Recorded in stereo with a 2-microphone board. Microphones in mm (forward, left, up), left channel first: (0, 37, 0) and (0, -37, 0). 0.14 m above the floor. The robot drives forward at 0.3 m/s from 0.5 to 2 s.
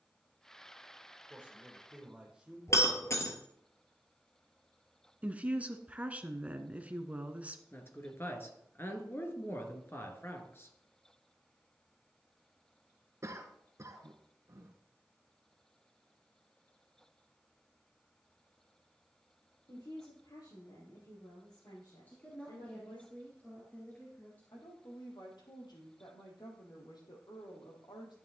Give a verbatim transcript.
Infuse with passion, then, if you will, this. That's good advice, and worth more than five francs. Infuse with passion, then, if you will, this friendship. He could not be avoided or offended reproach. I don't believe I told you that my governor was the Earl of Ardsley.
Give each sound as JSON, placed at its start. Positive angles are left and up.
{"t": 1.3, "sound": "a man speaking", "side_deg": -5, "distance_m": 4.0}
{"t": 2.7, "sound": "breaking glass", "side_deg": 40, "distance_m": 1.9}
{"t": 5.2, "sound": "a woman speaking", "side_deg": -20, "distance_m": 1.2}
{"t": 7.7, "sound": "a woman speaking", "side_deg": 35, "distance_m": 2.0}
{"t": 13.2, "sound": "a cough", "side_deg": -45, "distance_m": 1.5}
{"t": 19.7, "sound": "a woman speaking", "side_deg": 70, "distance_m": 5.0}
{"t": 22.1, "sound": "a woman speaking", "side_deg": 20, "distance_m": 2.5}
{"t": 24.5, "sound": "a woman speaking", "side_deg": 75, "distance_m": 4.0}